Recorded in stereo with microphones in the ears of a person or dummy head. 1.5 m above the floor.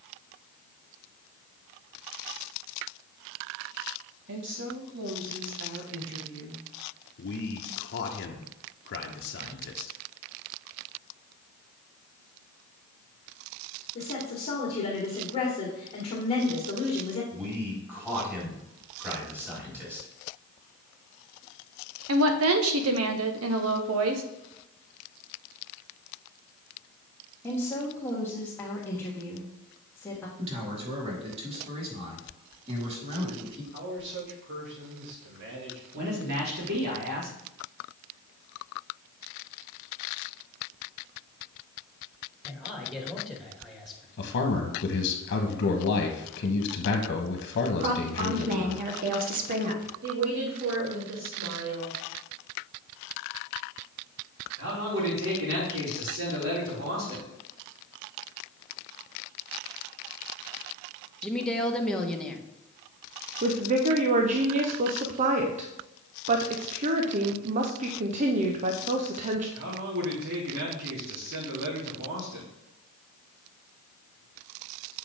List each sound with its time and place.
4.3 s a woman speaking: 70° right (ahead or behind), 1.5 m
7.2 s a man speaking: 60° left (ahead or behind), 0.9 m
13.9 s a woman speaking: 30° left (ahead or behind), 1.9 m
17.3 s a man speaking: 10° right (ahead or behind), 4.5 m
22.1 s a woman speaking: 80° right, 1.2 m
27.4 s a woman speaking: 5° left (ahead or behind), 1.5 m
30.4 s a man speaking: 35° right (ahead or behind), 3.5 m
33.7 s a man speaking: 70° right (ahead or behind), 2 m
35.9 s a man speaking: 60° right (ahead or behind), 4 m
42.5 s a man speaking: centre (ahead or behind), 2 m
44.2 s a man speaking: 65° left (ahead or behind), 1.2 m
47.8 s a woman speaking: 45° right (ahead or behind), 1.4 m
50.0 s a woman speaking: 65° right (ahead or behind), 2.5 m
54.6 s a man speaking: 75° right (ahead or behind), 3.5 m
61.2 s a woman speaking: 5° left (ahead or behind), 1.1 m
63.4 s a woman speaking: 45° right (ahead or behind), 0.7 m
69.6 s a man speaking: 70° right (ahead or behind), 3 m